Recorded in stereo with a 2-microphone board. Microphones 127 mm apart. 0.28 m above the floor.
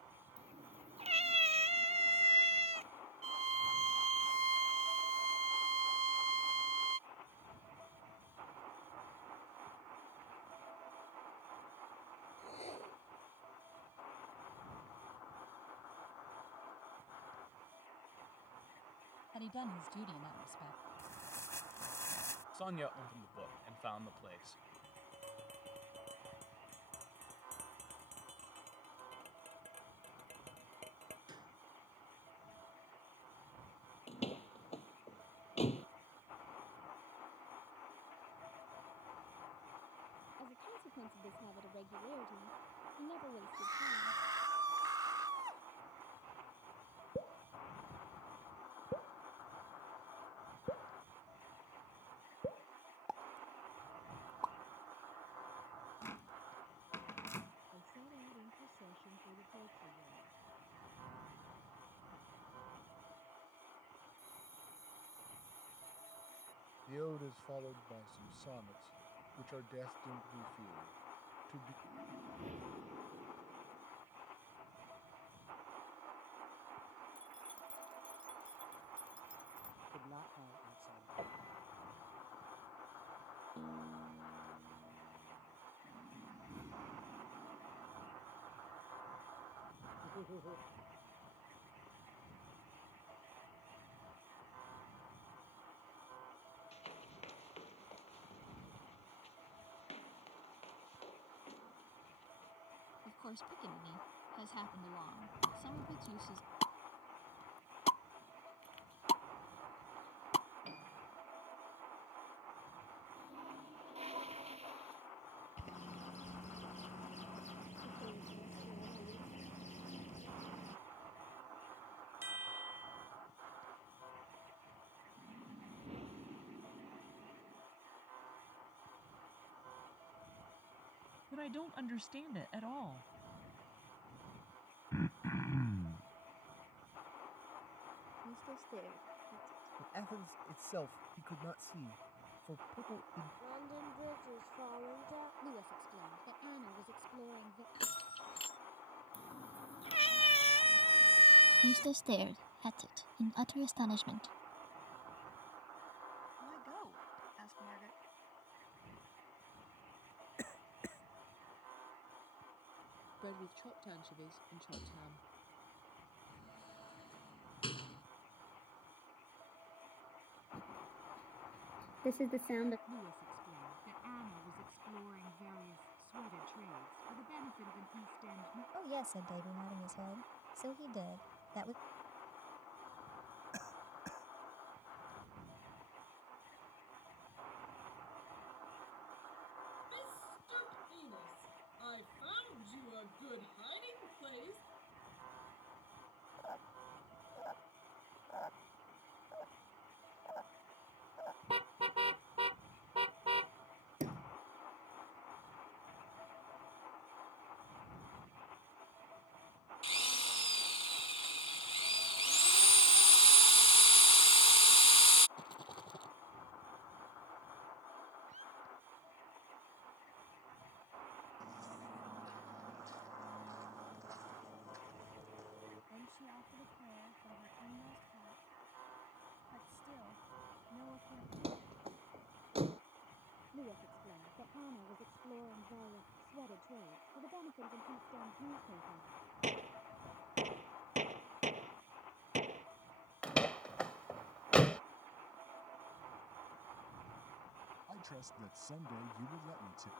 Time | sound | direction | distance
0.4 | a cat meowing | 55° right (ahead or behind) | ?
3.2 | a violin | 75° right (ahead or behind) | ?
12.4 | a whoosh | 60° left (ahead or behind) | ?
19.3 | a woman speaking | 45° left (ahead or behind) | ?
21.0 | tearing paper | 20° left (ahead or behind) | ?
22.5 | a man speaking | 5° left (ahead or behind) | ?
24.7 | tapping | 70° right (ahead or behind) | ?
31.3 | a gunshot | 35° right (ahead or behind) | ?
34.1 | a door slam | 60° left (ahead or behind) | ?
40.4 | a woman speaking | 55° left (ahead or behind) | ?
43.5 | a scream | 30° right (ahead or behind) | ?
47.1 | dripping | 70° left (ahead or behind) | ?
53.1 | a pop | 10° right (ahead or behind) | ?
56.0 | a cupboard door | 20° left (ahead or behind) | ?
57.7 | a woman speaking | 60° right (ahead or behind) | ?
64.2 | a bell | 30° right (ahead or behind) | ?
66.9 | a man speaking | 5° left (ahead or behind) | ?
71.8 | a whoosh | 85° right | ?
77.2 | keys jangling | 45° right (ahead or behind) | ?
79.8 | a man speaking | 50° right (ahead or behind) | ?
81.2 | a piano | 55° right (ahead or behind) | ?
83.6 | a guitar | 40° right (ahead or behind) | ?
85.8 | a whoosh | 25° right (ahead or behind) | ?
90.0 | laughter | 60° right (ahead or behind) | ?
96.7 | running footsteps | 60° left (ahead or behind) | ?
103.0 | a woman speaking | 40° left (ahead or behind) | ?
105.4 | a pop | 60° left (ahead or behind) | ?
110.7 | a piano | 75° right (ahead or behind) | ?
113.2 | a toilet flushing | 60° right (ahead or behind) | ?
115.6 | a bird | 75° left (ahead or behind) | ?
122.2 | a chime | 20° right (ahead or behind) | ?
125.2 | a whoosh | 60° right (ahead or behind) | ?
131.3 | a woman speaking | 5° right (ahead or behind) | ?
134.9 | throat clearing | 25° left (ahead or behind) | ?
138.2 | a woman speaking | 5° right (ahead or behind) | ?
139.8 | a man speaking | 20° left (ahead or behind) | ?
143.4 | singing | 50° right (ahead or behind) | ?
145.4 | a woman speaking | 40° right (ahead or behind) | ?
147.8 | a bell | 55° left (ahead or behind) | ?
149.1 | a cat meowing | 55° left (ahead or behind) | ?
151.6 | a woman speaking | 45° right (ahead or behind) | ?
156.4 | a woman speaking | 10° left (ahead or behind) | ?
160.4 | a cough | 20° left (ahead or behind) | ?
163.2 | a woman speaking | 40° left (ahead or behind) | ?
164.7 | a rattle | 45° left (ahead or behind) | ?
170.5 | typing on a keyboard | 10° left (ahead or behind) | ?
172.9 | a woman speaking | 15° right (ahead or behind) | ?
178.7 | a woman speaking | 30° right (ahead or behind) | ?
183.5 | a cough | 25° right (ahead or behind) | ?
189.9 | a shout | 50° left (ahead or behind) | ?
196.4 | a squeak | 25° left (ahead or behind) | ?
201.4 | a car horn | 50° right (ahead or behind) | ?
204.0 | a sliding door | 85° right | ?
209.8 | a drill | 55° left (ahead or behind) | ?
215.4 | a rattle | 40° left (ahead or behind) | ?
218.3 | a squeak | 75° right (ahead or behind) | ?
221.4 | footsteps | 35° right (ahead or behind) | ?
225.9 | a woman speaking | 20° right (ahead or behind) | ?
231.3 | a door slam | 55° right (ahead or behind) | ?
233.5 | a woman speaking | 20° right (ahead or behind) | ?
239.4 | a gunshot | 85° right | ?
243.2 | a door slam | 10° left (ahead or behind) | ?
247.9 | a man speaking | 30° right (ahead or behind) | ?